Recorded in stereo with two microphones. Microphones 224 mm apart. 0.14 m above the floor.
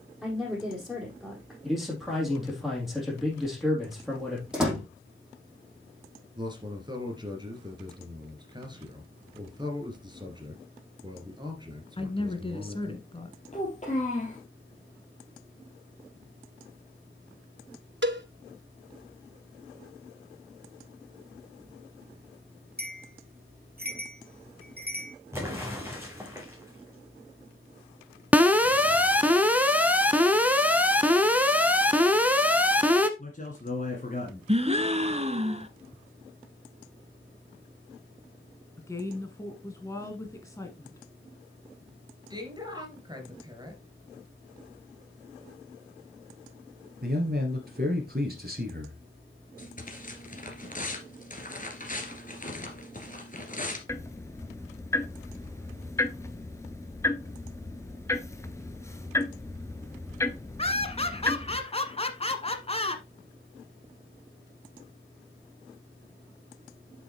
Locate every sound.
0.2 s a woman speaking: centre (ahead or behind), 5 m
1.6 s a man speaking: centre (ahead or behind), 4.5 m
4.5 s a door slam: 5° right (ahead or behind), 4.5 m
6.3 s a man speaking: 20° right (ahead or behind), 2 m
12.0 s a woman speaking: 25° left (ahead or behind), 1.4 m
13.5 s a child speaking: 30° left (ahead or behind), 2.5 m
18.0 s a cowbell: 55° right (ahead or behind), 0.7 m
22.8 s a bell: 45° right (ahead or behind), 2.5 m
25.3 s an explosion: 10° right (ahead or behind), 3 m
28.3 s an alarm: 5° right (ahead or behind), 0.9 m
33.2 s a man speaking: 35° left (ahead or behind), 1.5 m
34.5 s a gasp: 30° right (ahead or behind), 0.7 m
38.8 s a woman speaking: 15° left (ahead or behind), 1.1 m
42.3 s a woman speaking: 20° right (ahead or behind), 3 m
47.0 s a man speaking: 45° right (ahead or behind), 2 m
49.6 s tearing paper: 40° left (ahead or behind), 1.9 m
53.9 s ticking: 15° left (ahead or behind), 0.8 m
60.6 s laughter: 25° left (ahead or behind), 1.2 m